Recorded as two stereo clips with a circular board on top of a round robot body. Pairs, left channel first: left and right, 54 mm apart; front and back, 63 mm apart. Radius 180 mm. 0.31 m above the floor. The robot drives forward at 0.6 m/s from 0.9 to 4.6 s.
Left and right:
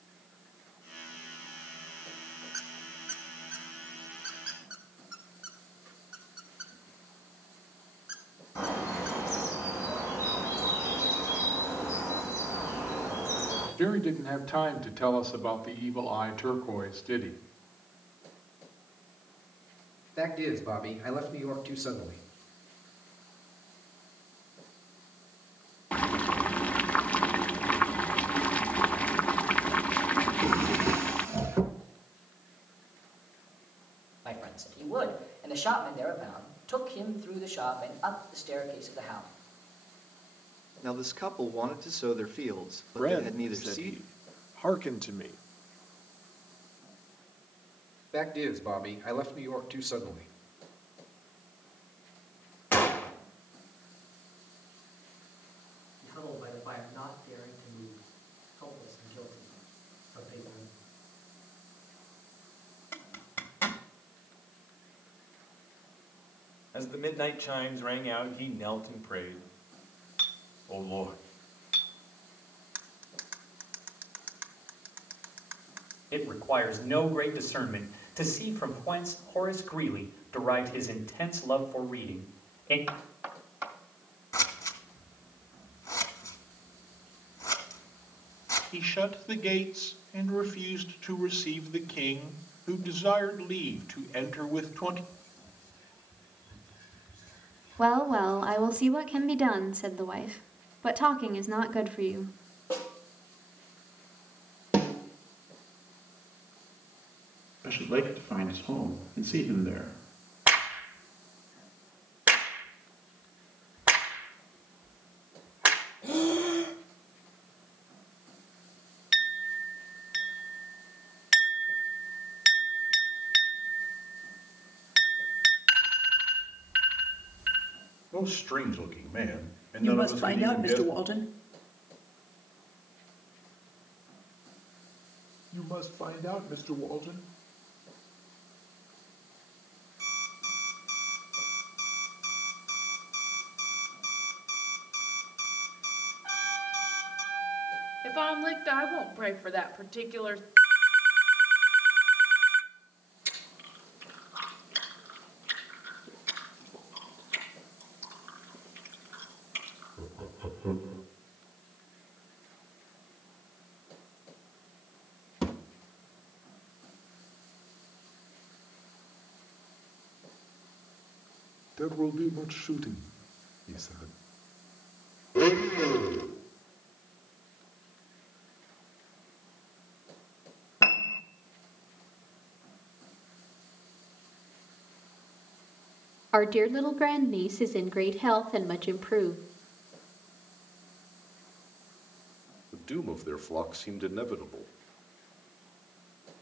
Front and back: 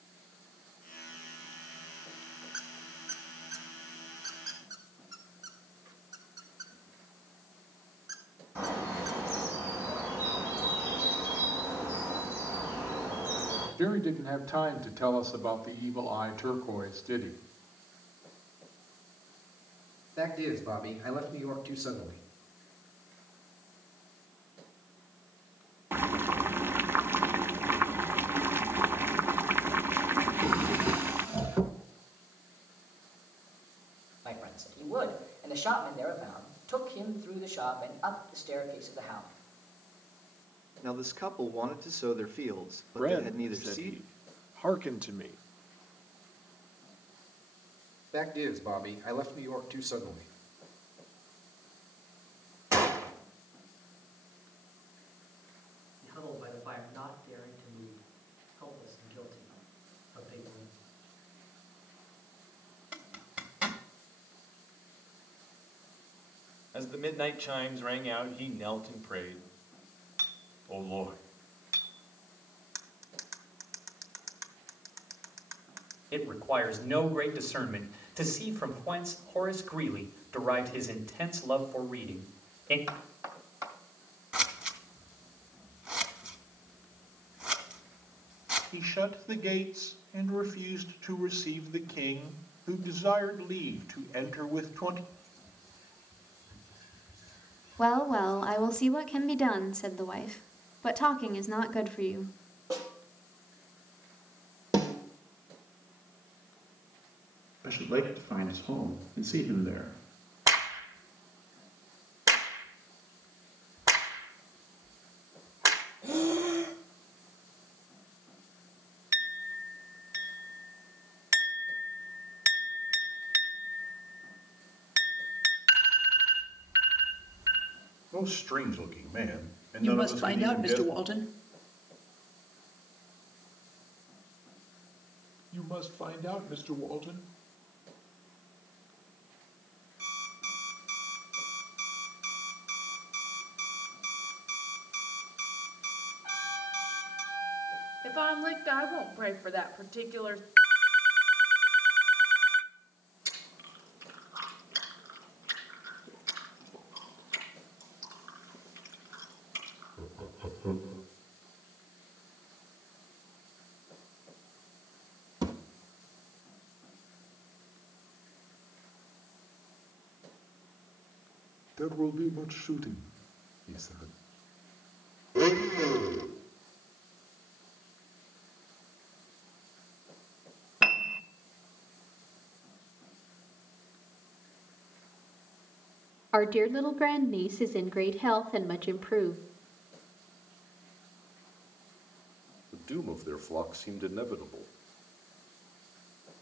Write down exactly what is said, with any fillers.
Jerry didn't have time to tell us about the Evil Eye turquoise, did he? Fact is, Bobby, I left New York too suddenly. My friend said he would, and the shopman thereupon took him through the shop and up the staircase of the house. Now this couple wanted to sow their fields, but Friend, they had neither seed. He, hearken to me. Fact is, Bobby, I left New York too suddenly. He huddled by the fire, not daring to move, helpless and guilty, but they were. As the midnight chimes rang out, he knelt and prayed. O Lord, it requires no great discernment to see from whence Horace Greeley derived his intense love for reading. And he shut the gates and refused to receive the king, who desired leave to enter with twenty. Well, well, I will see what can be done, said the wife. But talking is not good for you. I should like to find his home and see him there. Most strange-looking man. And you must find out, Mister Walton. You must find out, Mister Walton. If I'm licked, I won't pray for that particular... There will be much shooting, he said. Our dear little grandniece is in great health and much improved. The doom of their flock seemed inevitable.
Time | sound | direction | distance
2.5 | a squeak | 100° right | 0.5 m
8.6 | a bird | 135° left | 6 m
13.8 | a man speaking | 165° left | 2.5 m
20.2 | a man speaking | 175° left | 4.5 m
25.9 | boiling | 145° left | 0.7 m
30.3 | a drawer | 130° right | 1.8 m
34.2 | a man speaking | 175° right | 5 m
40.8 | a man speaking | 155° right | 1.3 m
43.0 | a man speaking | 145° left | 0.9 m
48.1 | a man speaking | 175° right | 1.8 m
52.7 | a gunshot | 145° left | 1.4 m
56.0 | a man speaking | 135° left | 6.5 m
62.9 | a zipper | 120° left | 1.8 m
66.7 | a man speaking | 125° left | 2 m
70.2 | a clink | 155° left | 1.1 m
72.8 | cutlery clinking | 145° right | 1.2 m
76.1 | a man speaking | 135° left | 3 m
82.9 | knocking | 150° right | 2.5 m
84.3 | scissors | 110° left | 1.6 m
88.7 | a man speaking | 165° left | 1.8 m
95.1 | whispering | 155° left | 6 m
97.8 | a woman speaking | 60° right | 1.1 m
102.7 | a snare drum | 150° left | 5 m
104.7 | a snare drum | 155° right | 2 m
107.6 | a man speaking | 145° right | 5 m
110.5 | a crack | 150° right | 1.7 m
116.0 | breathing | 145° left | 1.9 m
119.1 | a clink | 170° right | 1.2 m
125.7 | an alarm | 160° right | 5 m
128.1 | a man speaking | 150° left | 2.5 m
129.8 | a man speaking | 100° left | 1.6 m
135.5 | a man speaking | 115° left | 3.5 m
140.0 | an alarm clock | 130° left | 3 m
146.2 | a trumpet | 165° right | 3.5 m
148.0 | a woman speaking | straight behind | 1.7 m
150.6 | a phone ringing | 60° right | 0.6 m
153.2 | chewing | 140° right | 3.5 m
160.0 | laughter | 130° right | 1.4 m
165.4 | a thud | 175° left | 1.1 m
171.8 | a man speaking | 165° right | 1.5 m
175.3 | a blender | 150° left | 1.5 m
180.8 | a piano | 105° left | 1.0 m
186.3 | a woman speaking | 160° right | 1.3 m
192.7 | a man speaking | 175° left | 1.3 m